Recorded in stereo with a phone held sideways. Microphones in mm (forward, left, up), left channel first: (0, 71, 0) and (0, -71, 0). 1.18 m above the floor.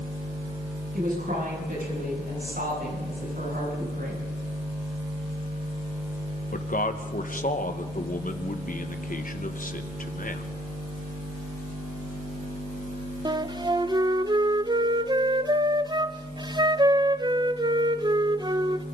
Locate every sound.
0.9 s a woman speaking: 90° right, 9.5 m
6.5 s a man speaking: 65° left (ahead or behind), 1.2 m
13.2 s a flute: 30° right (ahead or behind), 0.5 m